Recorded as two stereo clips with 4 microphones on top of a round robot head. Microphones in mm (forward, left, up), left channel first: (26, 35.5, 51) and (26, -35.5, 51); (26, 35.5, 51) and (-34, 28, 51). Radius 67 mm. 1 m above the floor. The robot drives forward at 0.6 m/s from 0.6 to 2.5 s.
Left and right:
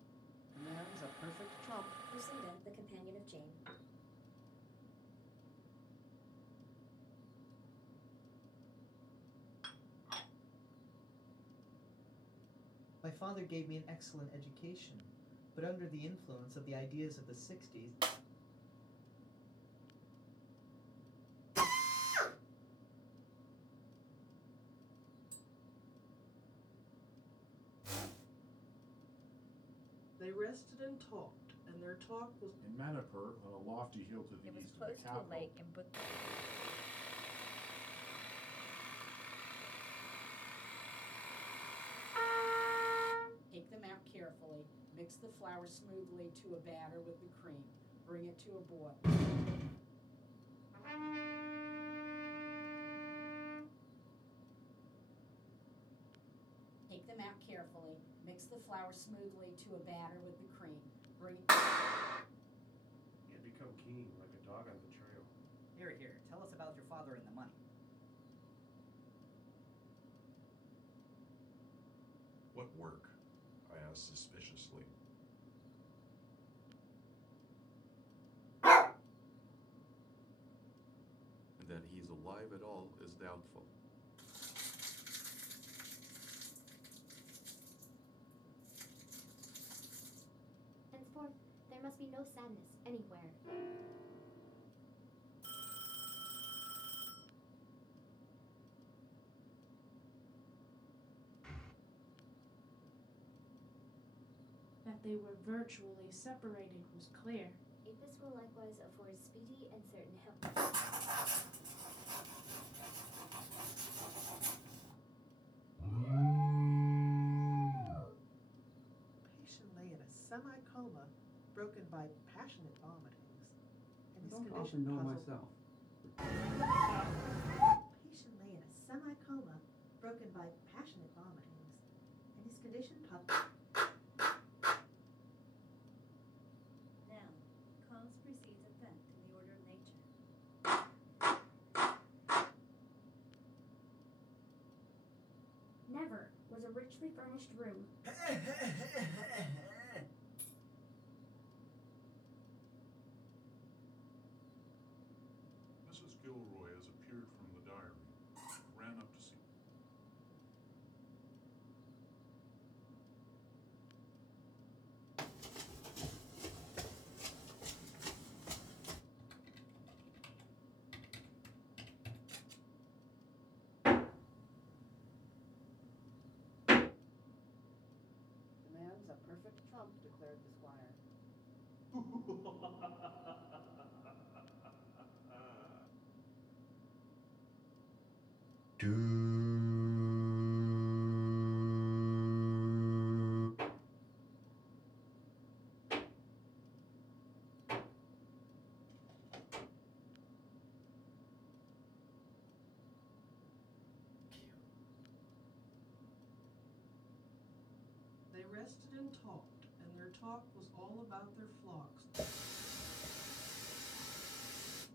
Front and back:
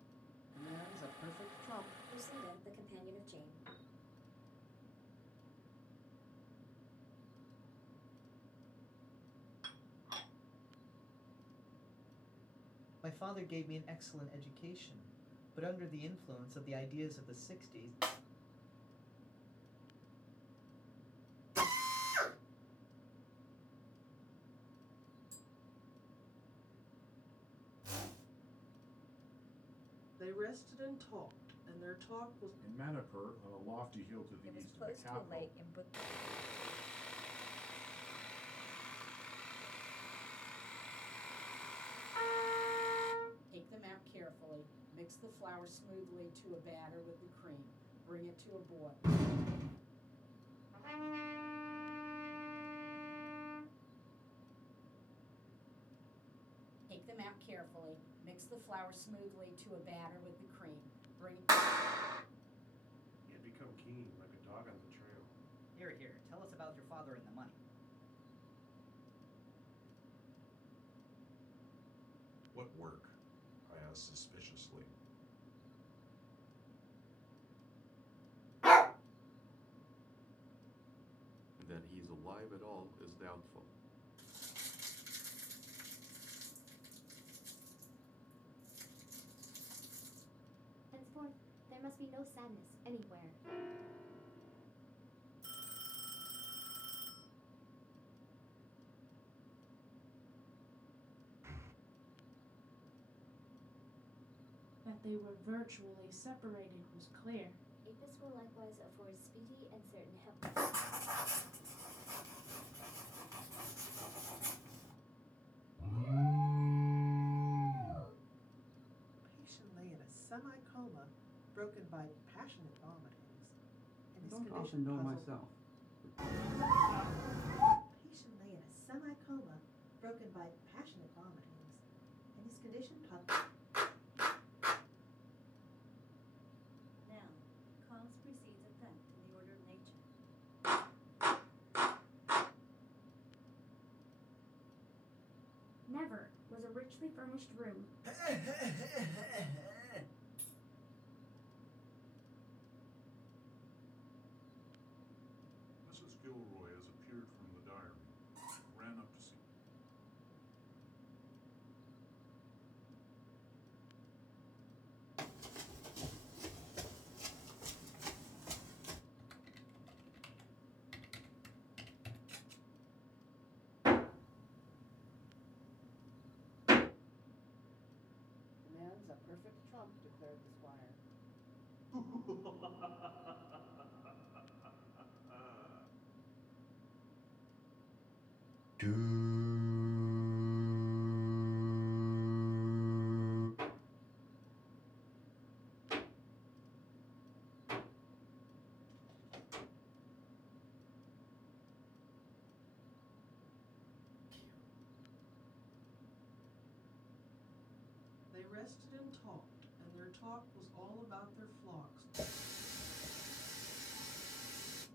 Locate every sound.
0.6 s a man speaking: 10° left, 1.2 m; by 2.0 s 35° left, 0.7 m
2.1 s a woman speaking: 155° left, 2.5 m
3.6 s a piano: 50° left, 0.8 m
9.6 s dishes clattering: 175° right, 1.1 m
13.0 s a man speaking: 100° left, 0.8 m
18.0 s breaking glass: 90° right, 0.6 m
21.6 s a drill: 150° left, 2.5 m
25.3 s tapping: 160° right, 1.1 m
27.8 s a whoosh: 175° right, 1.7 m
30.2 s a woman speaking: 160° left, 2 m
32.6 s a man speaking: 115° right, 1.3 m
34.5 s a woman speaking: 30° left, 0.6 m
35.9 s sawing: 60° left, 0.7 m
42.1 s a trumpet: 35° left, 0.8 m
43.5 s a woman speaking: 170° left, 1.3 m
49.0 s an explosion: straight behind, 2 m
50.7 s a trumpet: 150° left, 2 m
56.9 s a woman speaking: 130° left, 1.3 m
61.5 s a clap: 170° left, 1.0 m
63.3 s a man speaking: 140° left, 2.5 m
65.8 s a man speaking: 115° right, 0.9 m
72.5 s a man speaking: 150° right, 1.0 m
78.6 s a dog barking: 80° left, 0.5 m
81.6 s a man speaking: straight behind, 0.7 m
84.2 s crumpling: 155° left, 2 m
90.9 s a woman speaking: 150° right, 0.5 m
93.4 s a piano: 100° left, 0.5 m
95.4 s a phone ringing: 160° left, 1.9 m
101.4 s breathing: 170° left, 0.5 m
104.8 s a woman speaking: 175° right, 0.9 m
107.8 s a woman speaking: 160° left, 3 m
110.4 s writing: 115° right, 0.7 m
115.8 s an alarm: 170° left, 1.9 m
119.2 s a woman speaking: 150° left, 1.0 m
124.2 s a man speaking: 130° left, 0.8 m
126.2 s a scream: 170° right, 1.5 m
127.8 s a woman speaking: 135° left, 2.5 m
133.3 s a clap: 130° left, 1.8 m
137.0 s a woman speaking: 140° left, 2.5 m
140.6 s a clap: 145° left, 1.3 m
145.9 s a woman speaking: 120° left, 1.4 m
148.0 s laughter: 155° left, 1.7 m
150.4 s keys jangling: 135° left, 2 m
155.8 s a man speaking: 165° right, 1.4 m
158.3 s a squeak: straight behind, 0.9 m
165.2 s running footsteps: 170° left, 1.5 m; by 169.0 s 155° left, 3 m
169.2 s typing on a keyboard: 100° left, 0.8 m
172.3 s scissors: 115° right, 1.3 m
173.8 s hammering: 165° right, 1.0 m
178.6 s a man speaking: 130° left, 2.5 m
181.9 s laughter: 160° left, 2.5 m
188.8 s singing: 170° left, 2.5 m
193.6 s hammering: 160° left, 2.5 m
198.9 s a drawer: 145° right, 1.4 m
204.3 s whispering: 170° left, 2.5 m
208.3 s a woman speaking: 165° right, 1.5 m
212.1 s a running tap: 165° left, 2 m